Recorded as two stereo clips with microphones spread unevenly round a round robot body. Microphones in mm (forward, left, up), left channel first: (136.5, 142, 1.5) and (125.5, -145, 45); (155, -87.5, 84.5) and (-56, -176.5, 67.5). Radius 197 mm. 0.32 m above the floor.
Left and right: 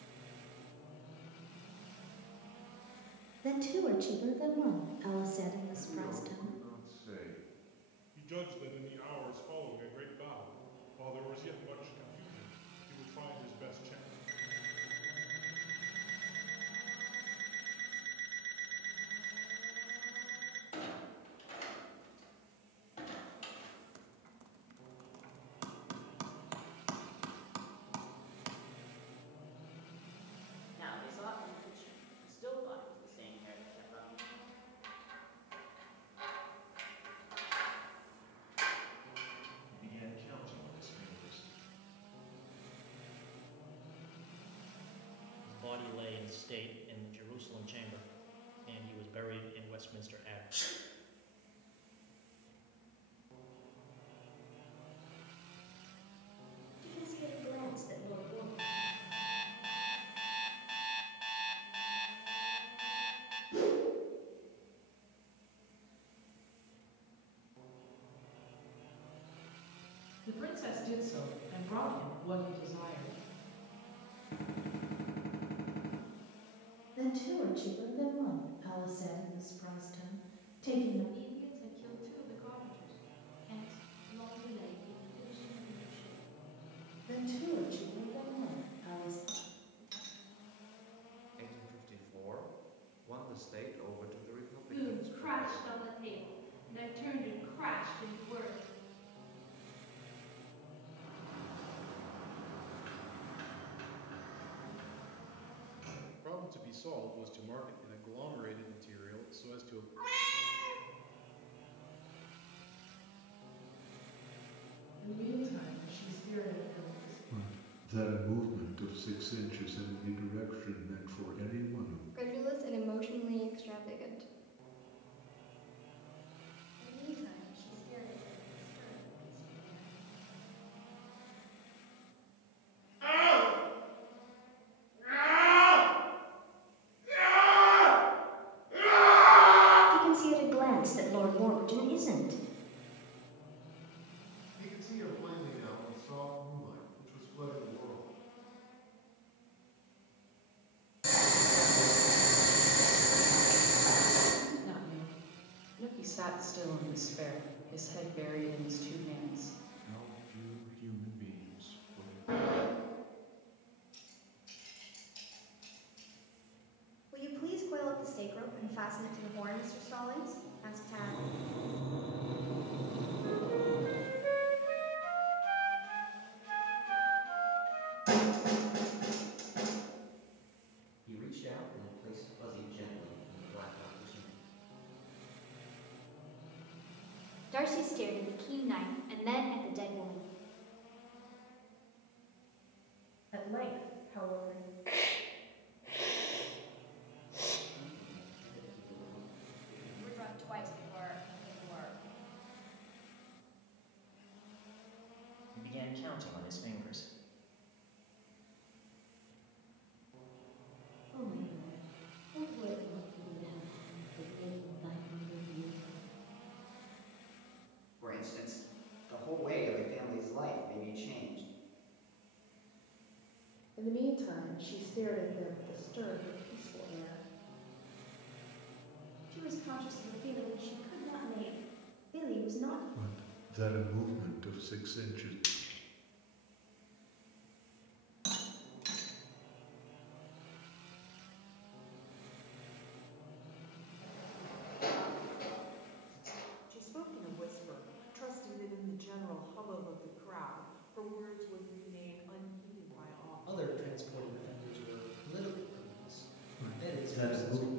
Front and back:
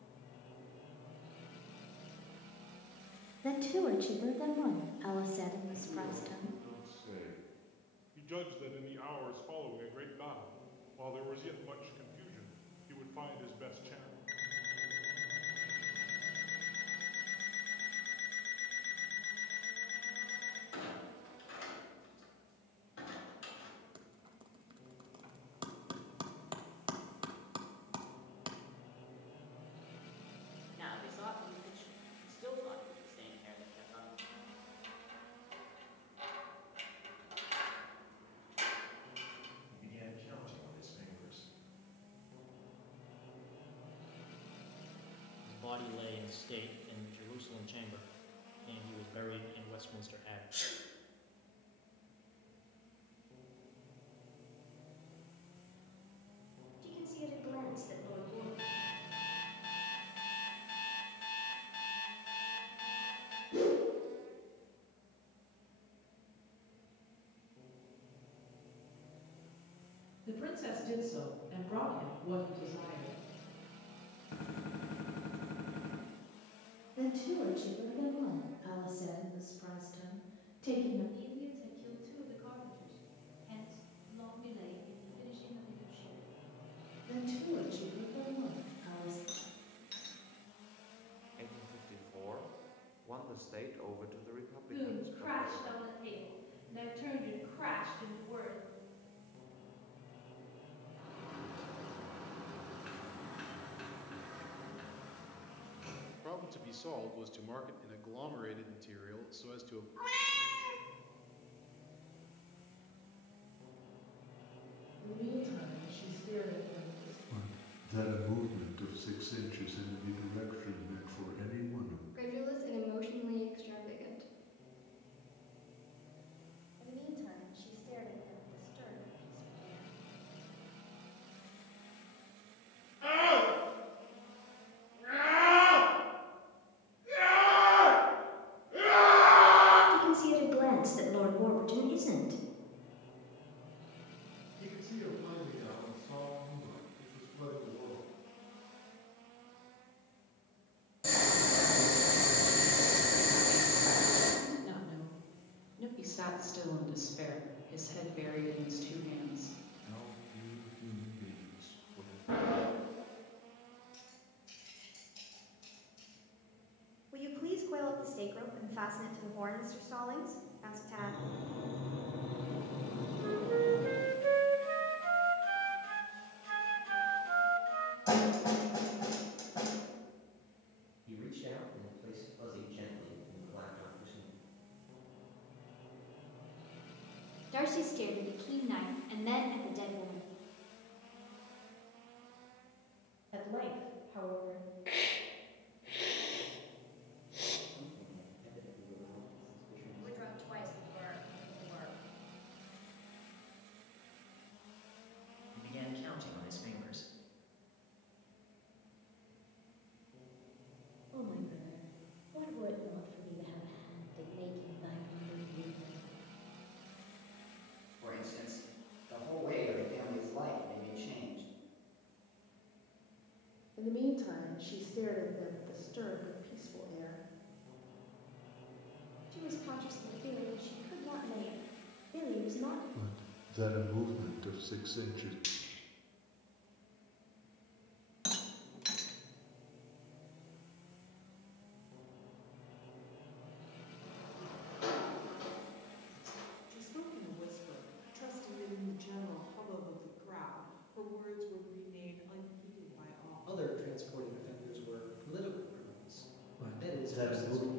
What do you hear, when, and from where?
3.4 s a woman speaking: 65° right, 1.2 m
5.7 s a man speaking: straight behind, 1.0 m
8.2 s a man speaking: 95° right, 1.1 m
14.3 s an alarm clock: 60° right, 1.3 m
20.7 s a clunk: 35° left, 2 m
23.9 s typing on a keyboard: 90° right, 0.8 m
30.8 s a man speaking: 120° left, 1.4 m
34.2 s scissors: 100° right, 1.3 m
39.7 s a man speaking: 110° left, 2 m
45.5 s a man speaking: 35° right, 1.1 m
50.5 s a sneeze: 85° left, 2.5 m
56.8 s a woman speaking: 55° left, 1.5 m
58.6 s an alarm clock: straight ahead, 1.2 m
63.5 s a whoosh: 65° left, 1.9 m
70.3 s a woman speaking: 80° left, 3 m
74.3 s a gunshot: 30° left, 0.9 m
77.0 s a woman speaking: 65° left, 1.5 m
81.1 s a woman speaking: 65° left, 3 m
87.1 s a woman speaking: 50° left, 1.7 m
89.3 s a rattle: 10° right, 1.5 m
91.4 s a man speaking: 90° right, 1.2 m
94.7 s a woman speaking: 100° left, 2.5 m
101.0 s a sliding door: 70° right, 1.1 m
106.2 s a man speaking: 75° right, 0.9 m
110.0 s a cat meowing: 65° right, 2 m
115.0 s a woman speaking: 75° left, 2.5 m
117.3 s a man speaking: 60° right, 2.5 m
122.2 s a woman speaking: 10° left, 1.5 m
126.8 s a woman speaking: 50° right, 2.5 m
133.0 s a scream: 100° left, 3.5 m
139.9 s a woman speaking: 5° right, 1.8 m
144.6 s a man speaking: 90° left, 3 m
151.0 s boiling: 90° left, 1.7 m
154.4 s a woman speaking: 55° left, 1.4 m
156.0 s a woman speaking: 5° right, 1.8 m
159.8 s a man speaking: 55° right, 1.7 m
162.3 s a sliding door: 75° left, 3 m
163.9 s scissors: 80° left, 3 m
167.1 s a woman speaking: 140° left, 1.0 m
171.0 s breathing: 15° left, 1.5 m
173.2 s a flute: 130° right, 0.7 m
178.1 s a snare drum: 50° right, 3 m
181.1 s a man speaking: 135° left, 1.8 m
187.5 s a woman speaking: 10° left, 1.3 m
193.3 s a woman speaking: 145° left, 1.7 m
194.9 s a hiss: 25° left, 0.7 m
197.7 s a man speaking: 100° left, 3.5 m
200.0 s a woman speaking: straight ahead, 2 m
205.5 s a man speaking: 25° left, 1.8 m
211.1 s a woman speaking: 105° right, 2 m
218.0 s a man speaking: 95° left, 3 m
223.8 s a woman speaking: 80° left, 0.9 m
229.3 s a woman speaking: 45° right, 1.8 m
232.9 s a man speaking: 105° right, 1.0 m
235.4 s frying: 85° left, 0.6 m
238.2 s a rattle: 70° right, 1.3 m
244.0 s a sliding door: 35° left, 0.8 m
246.7 s a woman speaking: 30° left, 1.4 m
253.5 s a man speaking: 65° left, 1.6 m
256.6 s a man speaking: 100° left, 1.3 m